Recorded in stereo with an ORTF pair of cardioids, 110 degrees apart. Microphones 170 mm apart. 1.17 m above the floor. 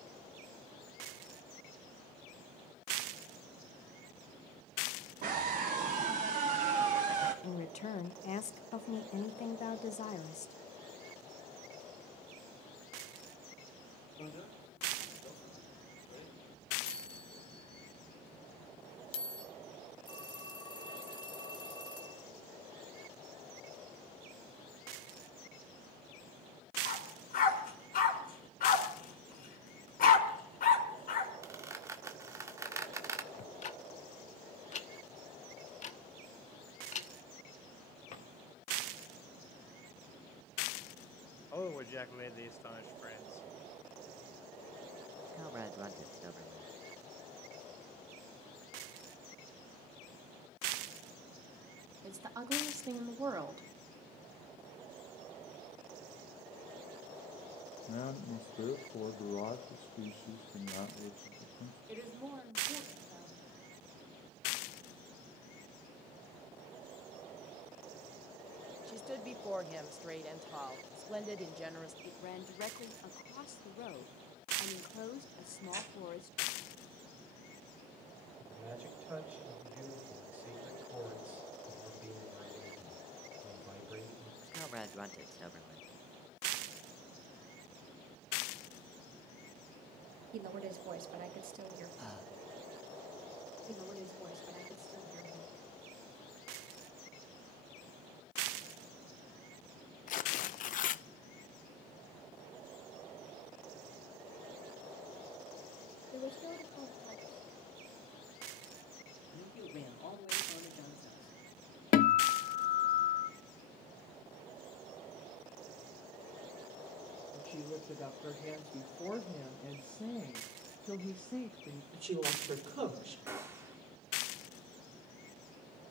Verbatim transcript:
In return, ask of me anything thou desirest. Oh, ejaculate the astonished friends. Halbrand grunted stubbornly. It's the ugliest thing in the world. Man must therefore derive the species from that which is the principle. It is more important, though. She stood before him, straight and tall, splendid and generous. It ran directly across the road and enclosed a small forest. The magic touch of the beautiful sacred chords of our being vibrating and vibrating. Halbrand grunted stubbornly. He lowered his voice, but I could still hear him. Uh. He lowered his voice, but I could still hear him. There were still the cold pipes. Luke ran all the way to Father John's house. She lifted up her hands before him and sang till he sank beneath. She lost her coach.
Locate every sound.
5.2 s a scream: 60° right, 2.5 m; by 7.3 s 25° right, 2.5 m
7.4 s a woman speaking: 45° left, 0.7 m
14.2 s a bicycle bell: 35° left, 2.5 m
20.1 s a phone ringing: 25° left, 4.5 m
26.9 s a dog barking: 60° left, 5 m
31.4 s a squeak: 20° right, 1.5 m
33.3 s ticking: 45° left, 1.2 m
38.1 s a drawer: 55° left, 3 m
41.5 s a man speaking: 15° left, 0.7 m
45.2 s a man speaking: 15° right, 0.6 m
52.0 s a woman speaking: 20° right, 2 m
57.9 s a man speaking: 45° left, 1.0 m
61.9 s a woman speaking: 10° right, 3 m
68.9 s a woman speaking: straight ahead, 0.7 m
72.0 s a woman speaking: 65° left, 0.6 m
75.6 s tearing paper: 20° right, 2.5 m
78.4 s a man speaking: 15° right, 6 m
84.4 s a man speaking: straight ahead, 0.7 m
90.3 s a woman speaking: 60° right, 2 m
92.0 s breathing: 5° left, 1.5 m
93.7 s a woman speaking: straight ahead, 3 m
100.1 s tearing paper: 55° left, 0.6 m
106.1 s a woman speaking: 30° left, 2.5 m
109.3 s a man speaking: 60° left, 3 m
111.9 s a guitar: 55° left, 0.6 m
117.3 s a woman speaking: 10° left, 1.5 m
121.9 s a woman speaking: 35° right, 4.5 m
123.3 s a gunshot: 15° right, 1.7 m